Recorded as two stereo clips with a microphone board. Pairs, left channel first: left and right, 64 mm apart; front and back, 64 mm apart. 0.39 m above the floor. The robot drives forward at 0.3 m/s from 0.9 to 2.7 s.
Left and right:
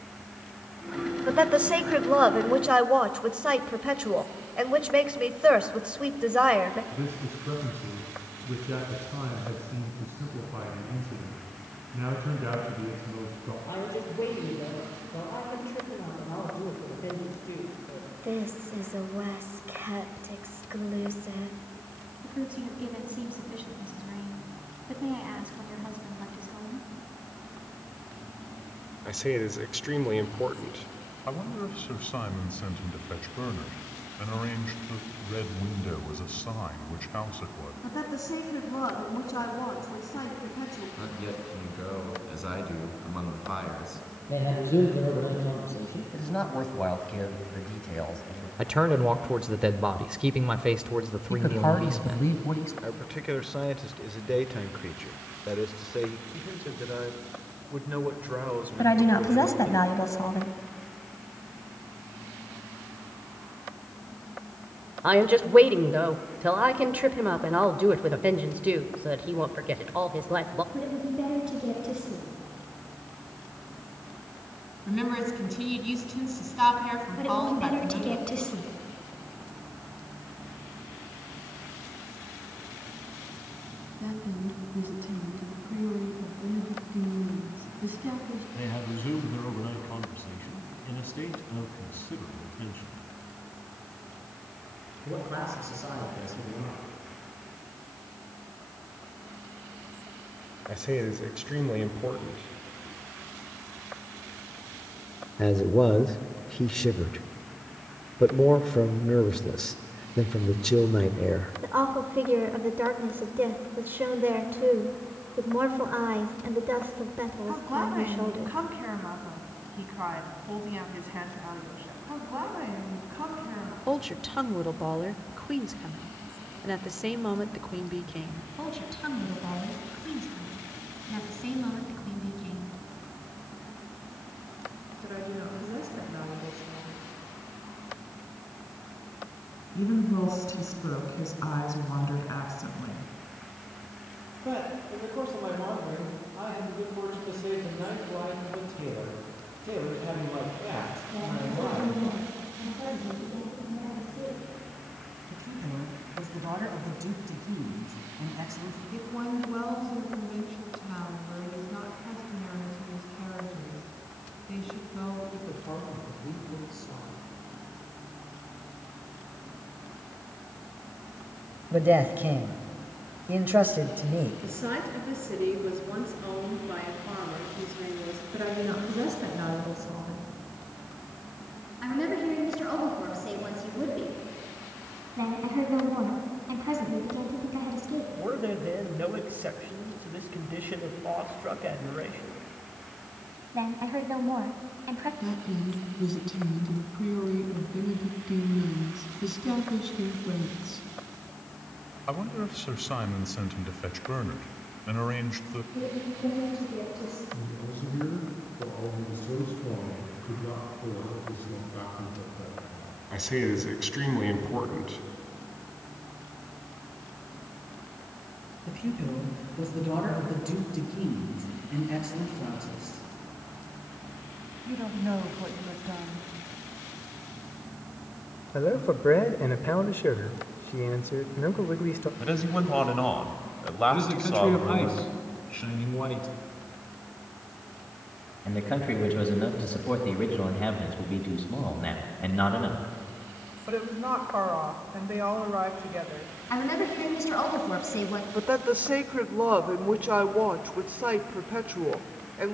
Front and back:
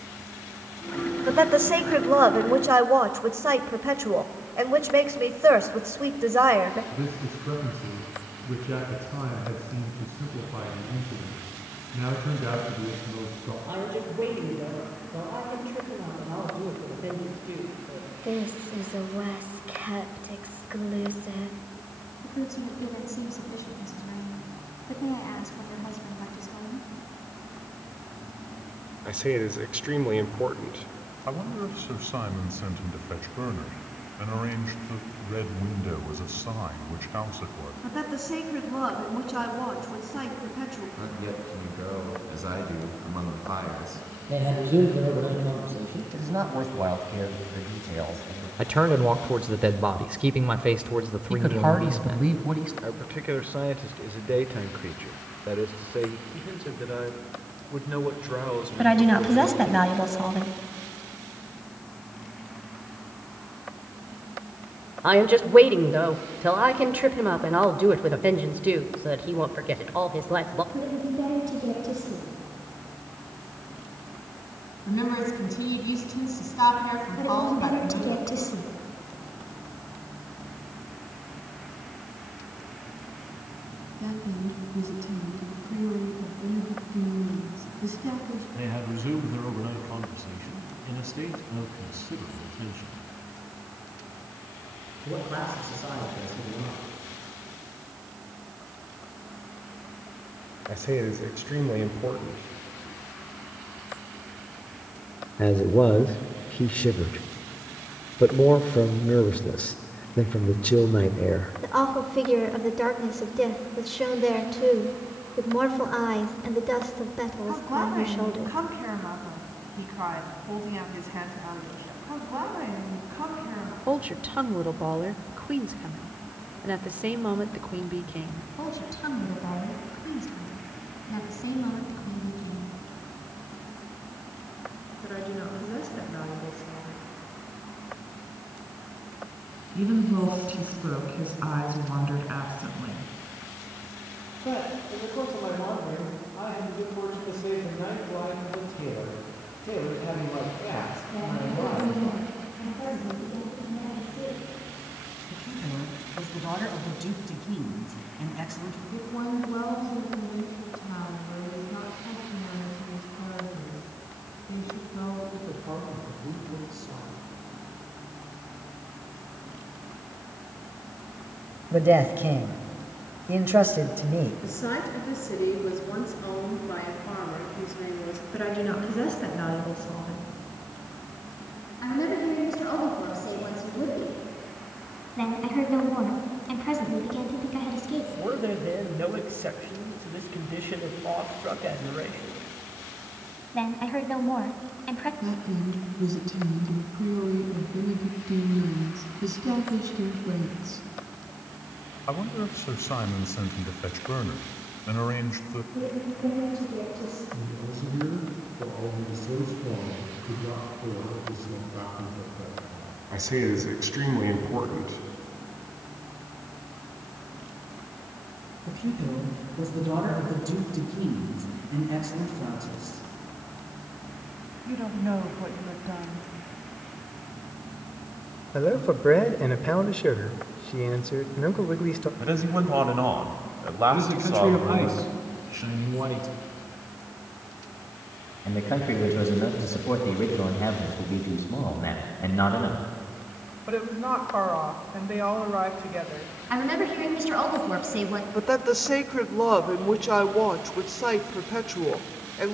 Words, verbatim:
but that the sacred love in which I watch with sight perpetual, and which makes me thirst with sweet desire. This discrepancy, which at the time had seemed to simplify the incident, now turned out to be its most dark. I was just waiting to go. Well, I can trick him up and I'll do it for the business too. This is a West-kept exclusive. The fruits you have given seem sufficient, Mister Rain. But may I ask what your husband left his home? I say it is extremely important. I wonder if Sir Simon sent him to fetch Bernard, and arranged the red window as a sign which house it was. But that the sacred love in which I watch with sight perpetual. Not yet can you go, as I do, among the fires. They had resumed their overnight conversation. It is not worthwhile to give the details. I turned and walked towards the dead bodies, keeping my face towards the three kneeling men. Believe what he's... Our particular scientist is a daytime creature. That is to say, he hinted that I would know what drowse... But I do not possess that valuable solvent. I am just waiting, though, till I can trip him up, and I'll do it with a vengeance, too, so that he won't forget it all his life long. But it would be better to get to sea. Remember its continued use tends to stop hair from falling. But it would be better to get to sea. That end was attained in the priory of Benedictines. Established. They had resumed their overnight conversation in a state of considerable tension. What class of society does he belong? I say it is extremely important. As it was, he shivered, but more from nervousness than from the chill night air. The awful figure of the darkness of death was shown there too, with mournful eyes and the dust of battles on her shoulders. Come, Karamazov, he cried, holding out his hand to Alyosha. How glad I am! Come, Karamazov. Hold your tongue, little baller. The queen's coming. And at the same moment, the queen bee came. Hold your tongue, little baller. The queen's coming. And at the same moment, the queen bee came. But I do not possess that valuable solvent. Even whilst he spoke, his eyes wandered absently. But, in the course of my wandering, I had the good fortune to save the night life of a tailor. Tailors having my cats, and I lied. The tailor was the daughter of the Duke de Guise, an excellent... If one dwells in a provincial town where it is not customary to use carriages, they should go to the park of the Fleetwood side. But death came. He entrusted to me. The site of the city was once owned by a farmer whose name was... But I do not possess that valuable solvent. I remember hearing Mister Overflow say once he would be. Then I heard no more, and presently began to think I had escaped. Were there then no exceptions to this condition of awe-struck admiration? Then I heard no more, and presently... That end was attained in the priory of Benedictines, established in France. I wonder if Sir Simon sent him to fetch Bernard, and arranged the... But it would be better to get this... And Elsevier, for all he was so strong, could not pour himself back into that. I say it is extremely important. The pupil was the daughter of the Duke de Guise, an excellent classist. You don't know what you have done. A loaf of bread and a pound of sugar, she answered, and Uncle Wiggily started. But as he went on and on, at last he saw the country of ice, shining white. And the country which was enough to support the original inhabitants would be too small now, and not enough. But it was not far off, and they all arrived together. I remember hearing Mister Oglethorpe say what... But that the sacred love in which I watch with sight perpetual,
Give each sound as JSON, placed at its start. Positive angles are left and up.
{"t": 1.3, "sound": "a woman speaking", "azimuth_deg": -140, "distance_m": 1.0}
{"t": 6.9, "sound": "a man speaking", "azimuth_deg": -135, "distance_m": 3.5}
{"t": 13.7, "sound": "a woman speaking", "azimuth_deg": 135, "distance_m": 8.5}
{"t": 18.2, "sound": "a woman speaking", "azimuth_deg": -125, "distance_m": 1.9}
{"t": 22.2, "sound": "a woman speaking", "azimuth_deg": -25, "distance_m": 3.5}
{"t": 29.1, "sound": "a man speaking", "azimuth_deg": -165, "distance_m": 0.8}
{"t": 31.3, "sound": "a man speaking", "azimuth_deg": 150, "distance_m": 1.5}
{"t": 37.8, "sound": "a woman speaking", "azimuth_deg": 105, "distance_m": 3.0}
{"t": 41.0, "sound": "a man speaking", "azimuth_deg": -175, "distance_m": 4.5}
{"t": 44.3, "sound": "a man speaking", "azimuth_deg": 135, "distance_m": 9.5}
{"t": 46.1, "sound": "a man speaking", "azimuth_deg": 165, "distance_m": 2.5}
{"t": 48.6, "sound": "a man speaking", "azimuth_deg": -145, "distance_m": 0.8}
{"t": 51.3, "sound": "a woman speaking", "azimuth_deg": 110, "distance_m": 2.0}
{"t": 52.8, "sound": "a man speaking", "azimuth_deg": -165, "distance_m": 0.9}
{"t": 56.3, "sound": "a man speaking", "azimuth_deg": -125, "distance_m": 1.7}
{"t": 58.8, "sound": "a woman speaking", "azimuth_deg": 90, "distance_m": 2.5}
{"t": 65.0, "sound": "a woman speaking", "azimuth_deg": -135, "distance_m": 1.2}
{"t": 70.7, "sound": "a woman speaking", "azimuth_deg": -165, "distance_m": 4.5}
{"t": 74.9, "sound": "a woman speaking", "azimuth_deg": 0, "distance_m": 4.5}
{"t": 77.2, "sound": "a woman speaking", "azimuth_deg": 15, "distance_m": 3.0}
{"t": 84.0, "sound": "a woman speaking", "azimuth_deg": -145, "distance_m": 3.0}
{"t": 88.5, "sound": "a man speaking", "azimuth_deg": 145, "distance_m": 2.5}
{"t": 95.0, "sound": "a man speaking", "azimuth_deg": -130, "distance_m": 6.5}
{"t": 100.7, "sound": "a man speaking", "azimuth_deg": -160, "distance_m": 1.2}
{"t": 105.4, "sound": "a man speaking", "azimuth_deg": 25, "distance_m": 0.9}
{"t": 111.6, "sound": "a woman speaking", "azimuth_deg": -90, "distance_m": 1.4}
{"t": 117.5, "sound": "a woman speaking", "azimuth_deg": -145, "distance_m": 3.0}
{"t": 122.1, "sound": "a woman speaking", "azimuth_deg": -135, "distance_m": 3.5}
{"t": 123.9, "sound": "a woman speaking", "azimuth_deg": -165, "distance_m": 0.8}
{"t": 128.6, "sound": "a woman speaking", "azimuth_deg": 5, "distance_m": 4.0}
{"t": 135.0, "sound": "a woman speaking", "azimuth_deg": -75, "distance_m": 5.5}
{"t": 139.8, "sound": "a woman speaking", "azimuth_deg": 115, "distance_m": 4.5}
{"t": 144.4, "sound": "a man speaking", "azimuth_deg": -50, "distance_m": 9.0}
{"t": 151.1, "sound": "a woman speaking", "azimuth_deg": -60, "distance_m": 9.5}
{"t": 155.3, "sound": "a man speaking", "azimuth_deg": -90, "distance_m": 3.0}
{"t": 158.9, "sound": "a woman speaking", "azimuth_deg": 0, "distance_m": 4.5}
{"t": 165.3, "sound": "a woman speaking", "azimuth_deg": 175, "distance_m": 8.0}
{"t": 171.7, "sound": "a man speaking", "azimuth_deg": -135, "distance_m": 1.6}
{"t": 174.4, "sound": "a woman speaking", "azimuth_deg": -45, "distance_m": 5.5}
{"t": 178.3, "sound": "a woman speaking", "azimuth_deg": -70, "distance_m": 5.5}
{"t": 181.8, "sound": "a woman speaking", "azimuth_deg": -15, "distance_m": 5.0}
{"t": 185.2, "sound": "a woman speaking", "azimuth_deg": -85, "distance_m": 3.5}
{"t": 188.1, "sound": "a man speaking", "azimuth_deg": -140, "distance_m": 2.5}
{"t": 193.5, "sound": "a woman speaking", "azimuth_deg": -70, "distance_m": 2.0}
{"t": 195.2, "sound": "a woman speaking", "azimuth_deg": -175, "distance_m": 3.0}
{"t": 202.1, "sound": "a man speaking", "azimuth_deg": 0, "distance_m": 1.4}
{"t": 205.7, "sound": "a woman speaking", "azimuth_deg": -175, "distance_m": 8.5}
{"t": 207.3, "sound": "a man speaking", "azimuth_deg": 150, "distance_m": 6.5}
{"t": 213.1, "sound": "a man speaking", "azimuth_deg": -175, "distance_m": 3.0}
{"t": 218.7, "sound": "a man speaking", "azimuth_deg": -165, "distance_m": 7.0}
{"t": 224.7, "sound": "a woman speaking", "azimuth_deg": -135, "distance_m": 2.0}
{"t": 228.5, "sound": "a man speaking", "azimuth_deg": 65, "distance_m": 1.1}
{"t": 232.2, "sound": "a man speaking", "azimuth_deg": 165, "distance_m": 2.5}
{"t": 233.9, "sound": "a man speaking", "azimuth_deg": 160, "distance_m": 3.5}
{"t": 238.4, "sound": "a man speaking", "azimuth_deg": 20, "distance_m": 2.5}
{"t": 243.7, "sound": "a woman speaking", "azimuth_deg": -120, "distance_m": 2.0}
{"t": 246.5, "sound": "a woman speaking", "azimuth_deg": 130, "distance_m": 4.0}
{"t": 248.3, "sound": "a woman speaking", "azimuth_deg": -90, "distance_m": 1.1}